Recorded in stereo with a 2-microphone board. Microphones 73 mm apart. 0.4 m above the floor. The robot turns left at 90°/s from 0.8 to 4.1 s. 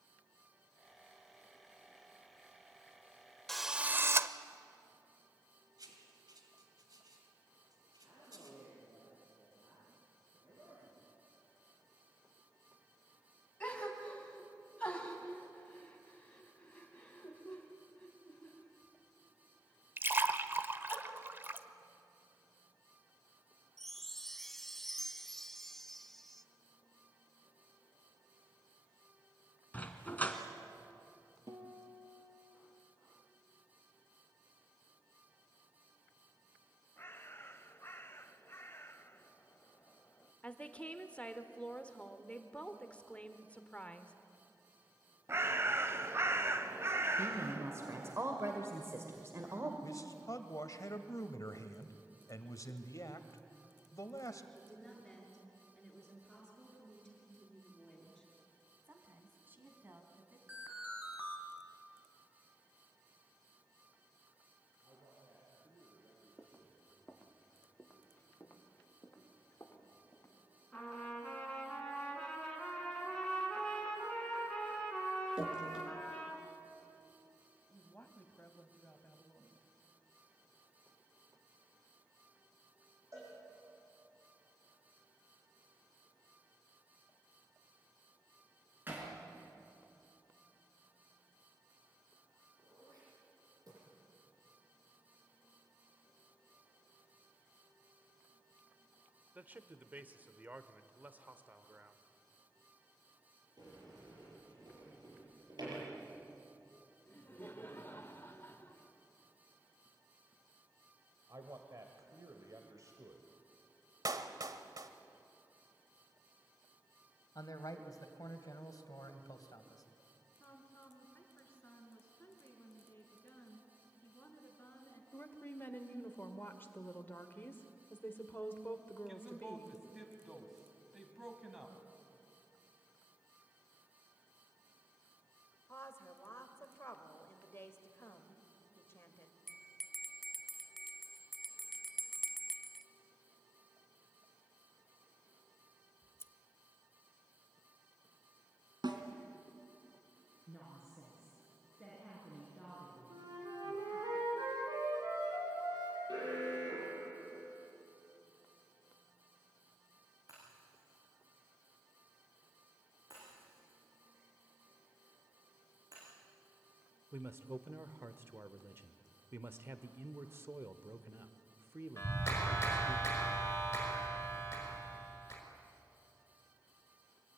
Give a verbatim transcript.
As they came inside of Flora's home, they both exclaimed in surprise. We are muskrats, all brothers and sisters, and all... Missus Pugwash had a broom in her hand and was in the act the last... It did not mend, and it was impossible for me to continue the voyage. Sometimes she had felt that this... widely prevalent throughout Babylonia. That shifted the basis of the argument to less hostile ground. I want that clearly understood. On their right was the corner general store and post office. Tom Tom, the piper's son, was hungry when the day begun. He wanted a bun and... Two or three men in uniform watched the little darkies, as they supposed both the girls to be. Give them both a stiff dose. They've broken up. Cause her lots of trouble in the days to come, he chanted. Nonsense. That happened in Dogwood. We must open our hearts to our religion. We must have the inward soil broken up, freely.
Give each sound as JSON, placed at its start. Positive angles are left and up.
{"t": 3.5, "sound": "a drill", "azimuth_deg": 5, "distance_m": 0.7}
{"t": 5.8, "sound": "writing", "side_deg": -60, "distance_m": 3.0}
{"t": 8.0, "sound": "a man speaking", "side_deg": -50, "distance_m": 9.5}
{"t": 13.6, "sound": "a gasp", "side_deg": 15, "distance_m": 3.5}
{"t": 20.0, "sound": "a splash", "side_deg": -30, "distance_m": 1.0}
{"t": 23.8, "sound": "a chime", "side_deg": 5, "distance_m": 0.7}
{"t": 29.7, "sound": "a dog barking", "side_deg": 20, "distance_m": 1.8}
{"t": 31.5, "sound": "a guitar", "side_deg": -50, "distance_m": 2.5}
{"t": 37.0, "sound": "a bird", "side_deg": 35, "distance_m": 0.8}
{"t": 40.4, "sound": "a woman speaking", "side_deg": 15, "distance_m": 1.3}
{"t": 45.3, "sound": "a bird", "side_deg": -35, "distance_m": 1.4}
{"t": 47.2, "sound": "a woman speaking", "side_deg": -40, "distance_m": 1.8}
{"t": 49.8, "sound": "a man speaking", "side_deg": 50, "distance_m": 1.7}
{"t": 54.5, "sound": "a woman speaking", "side_deg": 5, "distance_m": 6.0}
{"t": 58.8, "sound": "a woman speaking", "side_deg": -30, "distance_m": 3.0}
{"t": 60.5, "sound": "an alarm", "side_deg": -25, "distance_m": 3.5}
{"t": 64.8, "sound": "a man speaking", "side_deg": -50, "distance_m": 6.0}
{"t": 66.4, "sound": "footsteps", "side_deg": -10, "distance_m": 1.8}
{"t": 70.7, "sound": "a trumpet", "side_deg": 10, "distance_m": 4.5}
{"t": 75.4, "sound": "dripping", "side_deg": -10, "distance_m": 5.0}
{"t": 77.7, "sound": "a woman speaking", "side_deg": 20, "distance_m": 2.0}
{"t": 83.1, "sound": "a cowbell", "side_deg": -45, "distance_m": 9.0}
{"t": 88.9, "sound": "hammering", "side_deg": -30, "distance_m": 5.5}
{"t": 92.6, "sound": "throat clearing", "side_deg": -55, "distance_m": 8.5}
{"t": 99.3, "sound": "a man speaking", "side_deg": -25, "distance_m": 1.1}
{"t": 103.6, "sound": "a sliding door", "side_deg": -65, "distance_m": 8.5}
{"t": 107.1, "sound": "laughter", "side_deg": 30, "distance_m": 1.5}
{"t": 111.3, "sound": "a man speaking", "side_deg": -50, "distance_m": 1.6}
{"t": 114.0, "sound": "a clap", "side_deg": -55, "distance_m": 1.3}
{"t": 117.3, "sound": "a man speaking", "side_deg": 55, "distance_m": 2.5}
{"t": 120.4, "sound": "a woman speaking", "side_deg": 30, "distance_m": 4.0}
{"t": 125.1, "sound": "a woman speaking", "side_deg": 30, "distance_m": 1.5}
{"t": 129.1, "sound": "a man speaking", "side_deg": -5, "distance_m": 3.5}
{"t": 135.7, "sound": "a woman speaking", "side_deg": 35, "distance_m": 2.0}
{"t": 139.5, "sound": "a bell", "side_deg": 0, "distance_m": 0.8}
{"t": 146.0, "sound": "scissors", "side_deg": 35, "distance_m": 0.6}
{"t": 148.8, "sound": "a snare drum", "side_deg": -80, "distance_m": 2.5}
{"t": 150.5, "sound": "a woman speaking", "side_deg": -10, "distance_m": 6.0}
{"t": 153.1, "sound": "a flute", "side_deg": -65, "distance_m": 5.0}
{"t": 156.1, "sound": "an alarm", "side_deg": -70, "distance_m": 8.0}
{"t": 160.3, "sound": "breaking glass", "side_deg": -50, "distance_m": 9.0}
{"t": 167.1, "sound": "a man speaking", "side_deg": -35, "distance_m": 0.9}
{"t": 172.0, "sound": "a clap", "side_deg": 35, "distance_m": 5.0}